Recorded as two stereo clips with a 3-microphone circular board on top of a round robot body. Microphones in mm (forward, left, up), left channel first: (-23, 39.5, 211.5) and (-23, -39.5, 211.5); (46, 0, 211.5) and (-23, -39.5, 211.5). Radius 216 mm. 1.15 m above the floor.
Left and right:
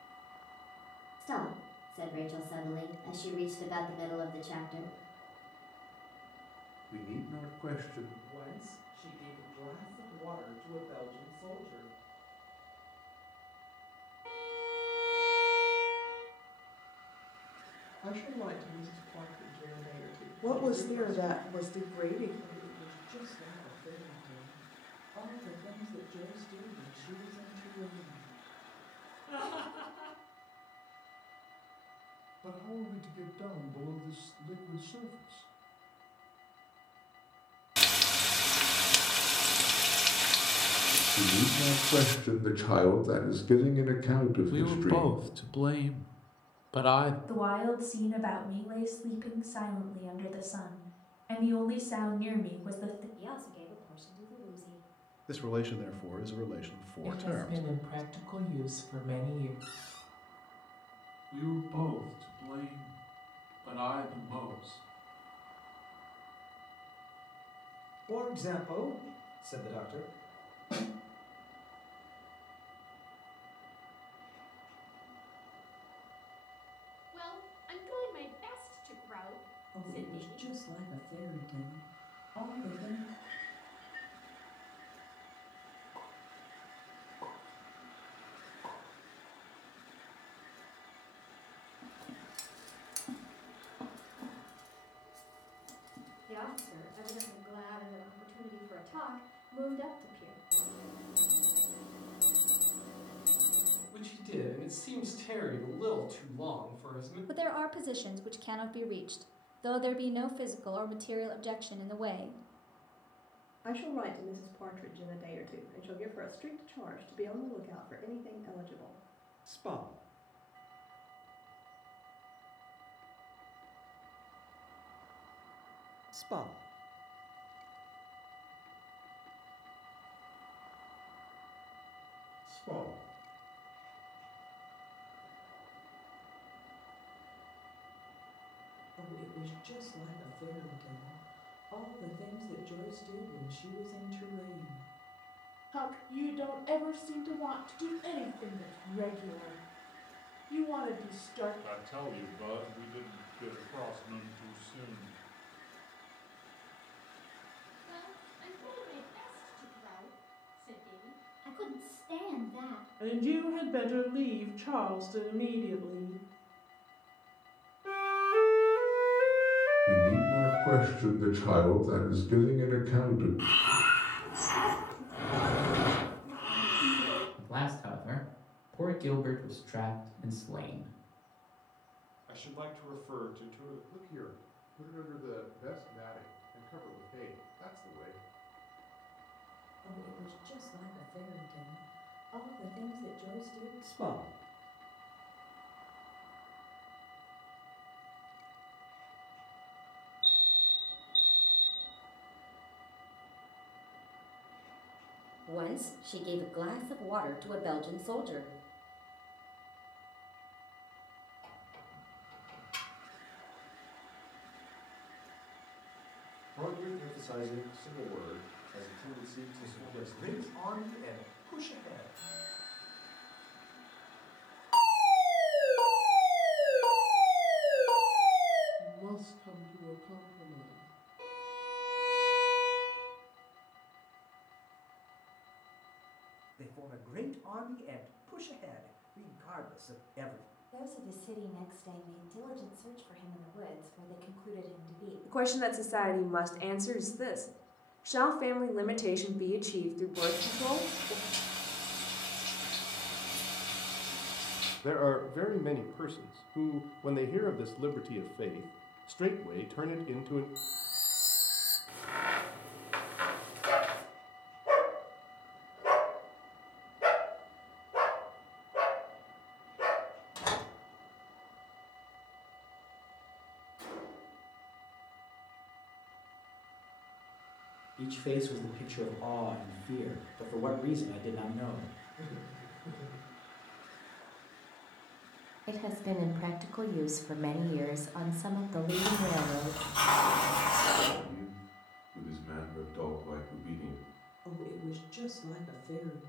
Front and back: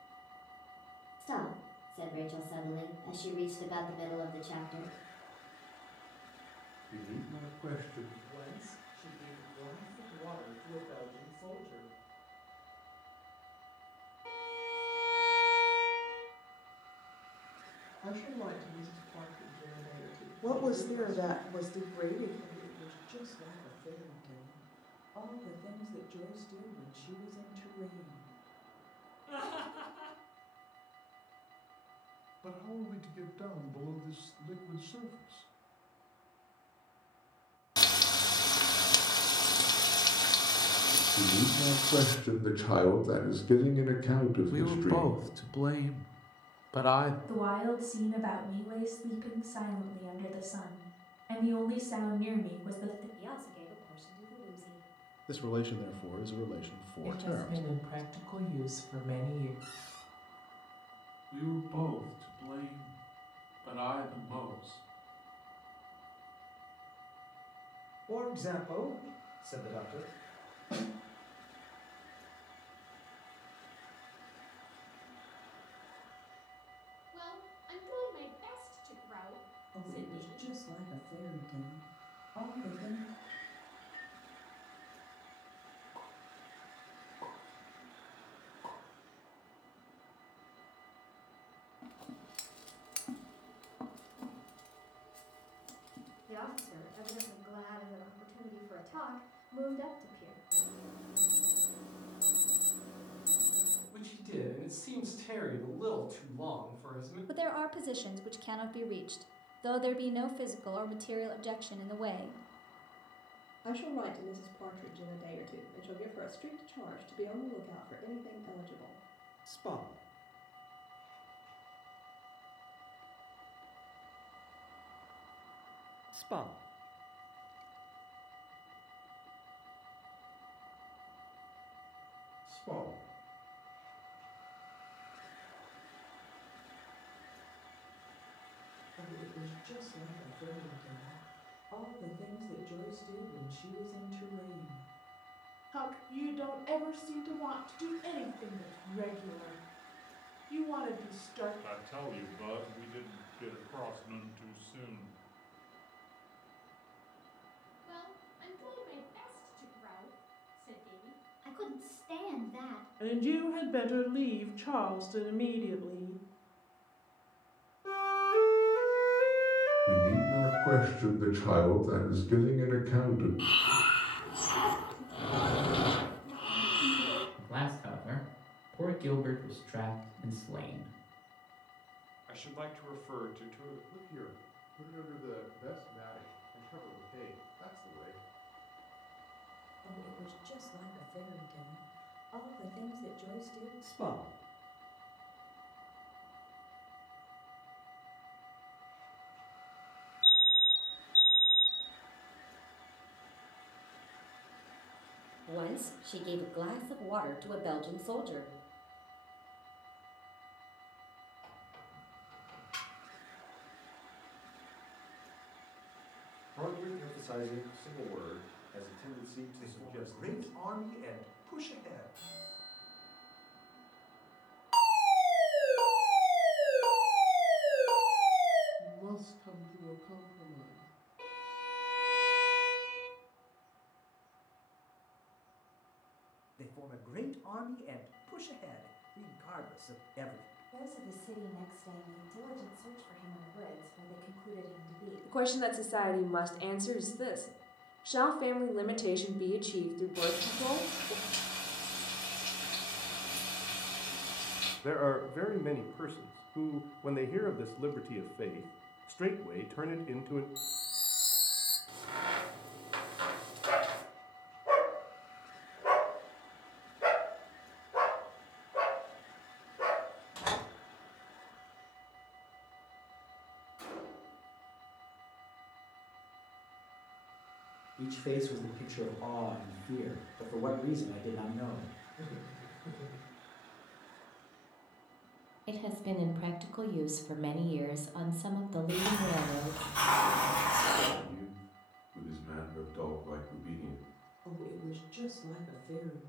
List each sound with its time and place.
1.2 s a woman speaking: 65° left, 0.8 m
6.9 s a man speaking: 150° left, 1.1 m
8.2 s a woman speaking: 45° right, 1.6 m
14.2 s a violin: 30° right, 1.4 m
18.0 s a woman speaking: 80° left, 1.6 m
20.4 s a woman speaking: 75° left, 0.7 m
22.4 s a woman speaking: 55° right, 2 m
29.3 s laughter: 120° left, 2 m
32.4 s a man speaking: 70° right, 1.4 m
37.8 s frying: straight ahead, 0.6 m
41.2 s a man speaking: 60° left, 0.7 m
44.5 s a woman speaking: 80° left, 0.5 m
47.3 s a woman speaking: 150° left, 1.6 m
53.2 s a woman speaking: 115° left, 2 m
55.3 s a man speaking: straight ahead, 0.5 m
57.0 s a woman speaking: 100° right, 2 m
59.6 s a cupboard door: 100° left, 2 m
61.3 s a woman speaking: 80° right, 1.9 m
68.1 s a man speaking: 110° left, 2 m
70.7 s a snare drum: 105° left, 1.5 m
77.1 s a woman speaking: 160° left, 1.2 m
79.7 s a woman speaking: 90° left, 2.5 m
83.1 s a clink: 75° left, 0.6 m
86.0 s a pop: 70° left, 0.7 m
91.8 s scissors: 45° right, 0.7 m
96.3 s a woman speaking: 95° right, 1.4 m
100.5 s an alarm: 110° left, 1.6 m
103.9 s a man speaking: 100° left, 2.5 m
107.3 s a woman speaking: 120° right, 0.7 m
113.6 s a woman speaking: 20° left, 0.8 m
119.5 s a man speaking: 10° right, 0.8 m
126.1 s a man speaking: 80° right, 0.5 m
132.4 s a man speaking: 80° right, 1.2 m
139.0 s a woman speaking: 95° left, 1.3 m
145.7 s a woman speaking: 115° left, 2 m
151.6 s a man speaking: 75° right, 1.1 m
157.8 s a woman speaking: 80° right, 1.8 m
161.4 s a woman speaking: 70° right, 1.9 m
163.0 s a woman speaking: 30° right, 0.6 m
167.8 s a flute: 20° right, 1.1 m
169.9 s a man speaking: 80° right, 3 m
173.4 s breathing: 30° left, 0.7 m
177.4 s a man speaking: 135° left, 2.5 m
182.3 s a man speaking: 65° right, 1.2 m
183.9 s a man speaking: 80° left, 1.2 m
189.8 s a woman speaking: 60° right, 2 m
193.8 s a man speaking: 55° right, 3 m
200.2 s a fire alarm: 65° left, 1.4 m
205.5 s a woman speaking: 125° right, 0.7 m
211.4 s a squeak: 115° left, 2 m
216.6 s a man speaking: 80° right, 1.3 m
219.6 s a man speaking: 125° left, 1.9 m
222.1 s a bell: 35° right, 1.2 m
224.7 s a fire alarm: 125° left, 2.5 m
228.8 s a woman speaking: 110° right, 1.8 m
231.2 s a violin: 50° right, 2.5 m
236.6 s a man speaking: 30° right, 0.7 m
240.7 s a woman speaking: 90° left, 1.7 m
245.2 s a woman speaking: 40° left, 0.9 m
250.2 s frying: 75° right, 3 m
254.8 s a man speaking: 95° left, 0.6 m
260.6 s a chime: 40° left, 0.8 m
261.9 s a crack: 160° right, 1.1 m
263.7 s a dog barking: 90° left, 1.4 m
270.4 s a door slam: 130° left, 2 m
273.8 s a gunshot: 55° right, 3 m
278.0 s a man speaking: 80° left, 1.1 m
282.2 s laughter: 45° right, 1.7 m
285.7 s a woman speaking: 145° right, 0.7 m
288.9 s a hiss: 100° left, 1.7 m
291.2 s a man speaking: 120° left, 1.5 m
294.4 s a woman speaking: 140° left, 1.4 m